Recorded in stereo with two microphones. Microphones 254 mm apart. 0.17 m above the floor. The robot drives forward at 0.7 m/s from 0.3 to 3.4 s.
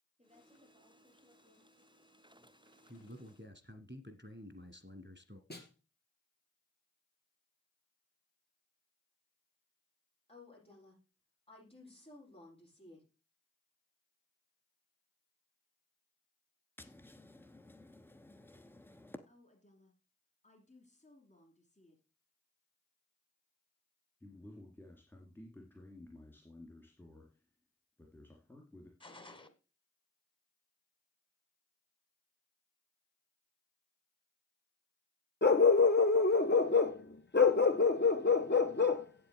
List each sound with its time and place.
0.2 s a woman speaking: 25° right (ahead or behind), 3.5 m; by 1.9 s 20° right (ahead or behind), 4.5 m
2.9 s a man speaking: 45° right (ahead or behind), 1.5 m
5.5 s a snare drum: 40° left (ahead or behind), 3 m
10.3 s a woman speaking: 25° left (ahead or behind), 7 m
16.8 s tapping: 10° left (ahead or behind), 0.9 m
19.3 s a woman speaking: 30° left (ahead or behind), 2.0 m
24.2 s a man speaking: 10° left (ahead or behind), 2 m
29.0 s a gunshot: 20° left (ahead or behind), 1.1 m
35.4 s a dog barking: 45° left (ahead or behind), 0.9 m